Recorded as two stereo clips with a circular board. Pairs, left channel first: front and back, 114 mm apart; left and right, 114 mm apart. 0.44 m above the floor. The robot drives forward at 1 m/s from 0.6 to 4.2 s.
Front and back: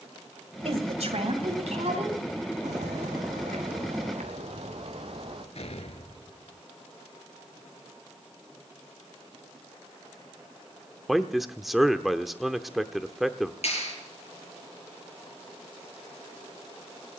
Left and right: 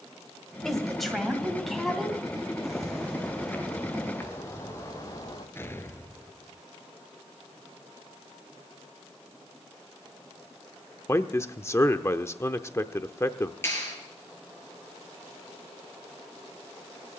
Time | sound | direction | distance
0.7 | a woman speaking | straight behind | 1.9 m
2.6 | footsteps | straight behind | 2.5 m
5.5 | an explosion | 20° left | 1.3 m
11.1 | a man speaking | 95° left | 0.7 m
13.6 | a clap | 20° left | 6 m